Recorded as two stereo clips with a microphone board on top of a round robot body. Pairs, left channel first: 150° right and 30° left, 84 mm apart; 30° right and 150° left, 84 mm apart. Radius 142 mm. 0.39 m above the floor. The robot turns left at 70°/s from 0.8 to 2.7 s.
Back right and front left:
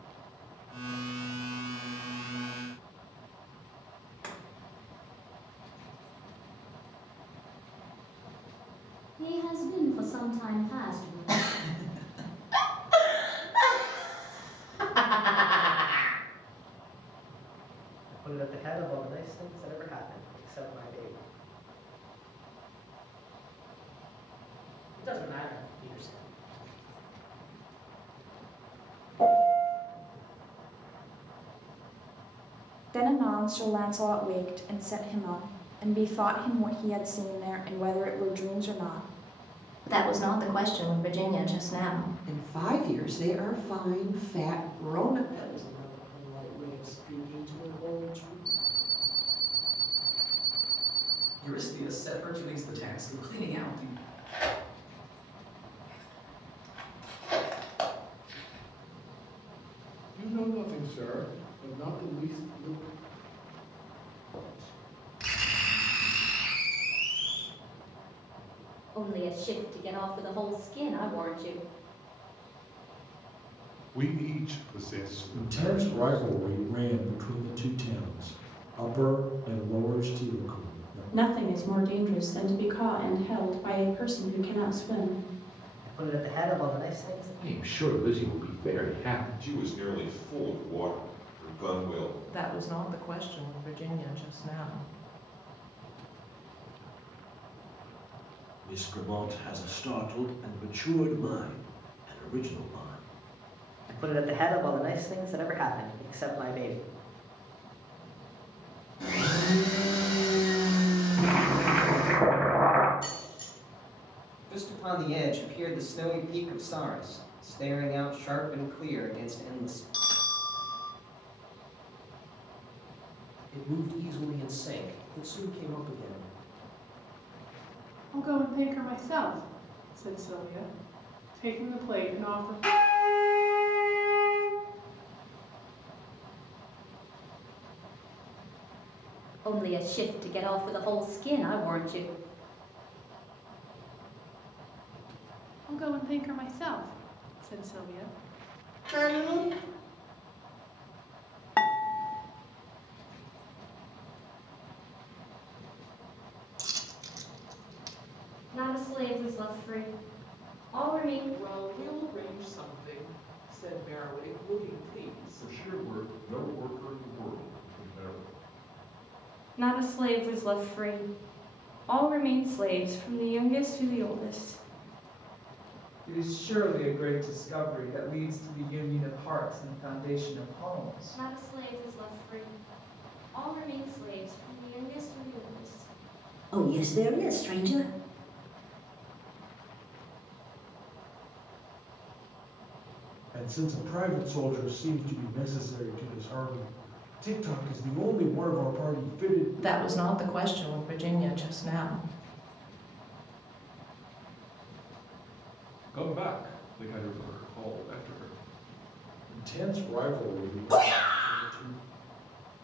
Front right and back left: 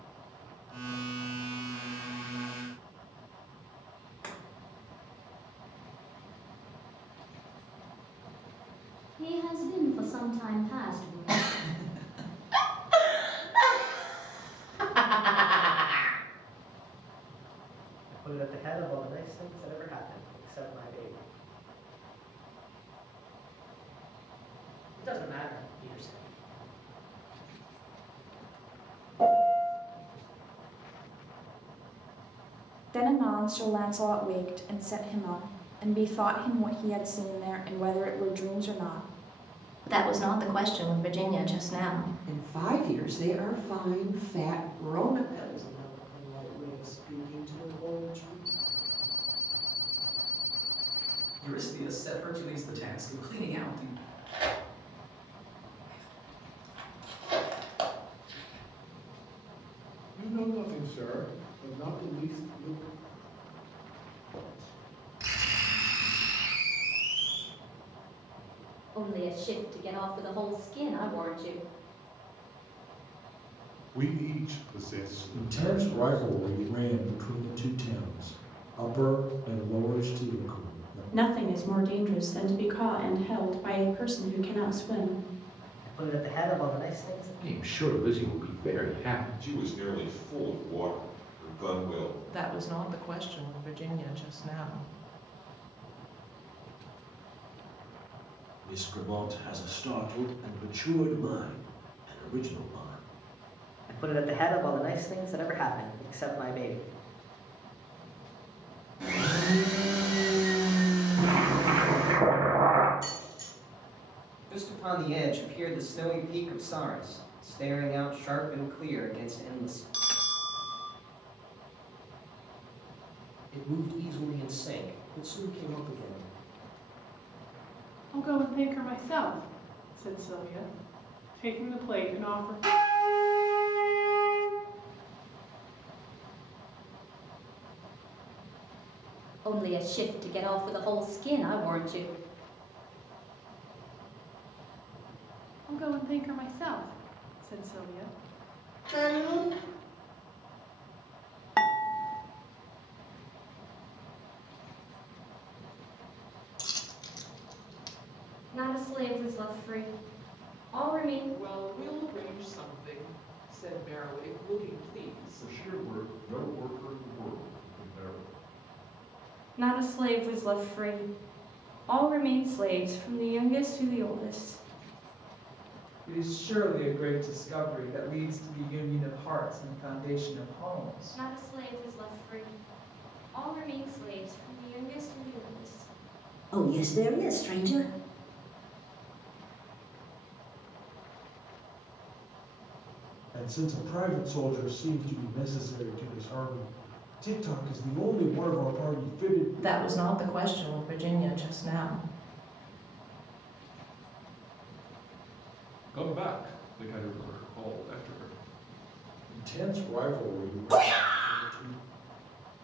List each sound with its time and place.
4.2 s chopping: 85° right, 1.3 m
9.2 s a woman speaking: 140° right, 0.9 m
11.3 s a giggle: 140° right, 1.6 m
18.1 s a man speaking: 100° left, 1.1 m
25.0 s a man speaking: 105° right, 1.8 m
29.2 s a piano: 160° right, 0.7 m
32.9 s a woman speaking: 90° left, 0.8 m
39.9 s a woman speaking: 130° right, 1.2 m
42.3 s a woman speaking: 140° left, 0.9 m
45.3 s a woman speaking: 90° right, 1.8 m
48.5 s an alarm clock: 70° right, 1.1 m
51.4 s a man speaking: 170° right, 1.9 m
54.0 s tearing paper: 135° left, 0.6 m
60.2 s a man speaking: 85° right, 1.2 m
62.8 s writing: 125° left, 1.5 m
69.0 s a woman speaking: 160° left, 1.6 m
73.9 s a man speaking: 140° left, 0.9 m
75.3 s a man speaking: 5° left, 1.7 m
81.1 s a woman speaking: 115° right, 1.5 m
85.8 s a man speaking: 5° left, 1.2 m
87.4 s a man speaking: 130° right, 1.5 m
89.4 s a man speaking: 100° right, 2 m
92.3 s a woman speaking: 130° right, 0.8 m
98.6 s a man speaking: 150° left, 1.1 m
103.9 s a man speaking: 5° right, 0.8 m
109.0 s a blender: 135° right, 2 m
111.2 s boiling: 115° left, 0.6 m
113.0 s keys jangling: 175° right, 1.3 m
114.5 s a man speaking: 135° right, 1.8 m
119.9 s a bell: 135° right, 0.7 m
123.5 s a man speaking: 85° left, 1.0 m
128.1 s a woman speaking: 25° left, 1.1 m
132.6 s a flute: 140° left, 0.7 m
139.4 s a woman speaking: 165° left, 1.0 m
145.7 s a woman speaking: 130° left, 0.8 m
148.8 s a child speaking: 60° right, 0.9 m
151.6 s dishes clattering: 95° right, 0.6 m
156.6 s a dropped coin: 10° right, 0.5 m
158.5 s a woman speaking: 140° right, 1.9 m
161.3 s a woman speaking: 120° right, 1.6 m
165.4 s a man speaking: 140° right, 1.8 m
169.6 s a woman speaking: 165° left, 1.0 m
176.1 s a woman speaking: 145° right, 1.6 m
181.1 s a woman speaking: 120° right, 1.6 m
186.5 s a man speaking: 15° right, 1.0 m
193.3 s a man speaking: 30° right, 1.1 m
199.6 s a woman speaking: 120° left, 1.2 m
205.9 s a man speaking: 135° right, 1.0 m
209.3 s a man speaking: 170° right, 1.6 m
210.7 s a shout: 125° right, 1.6 m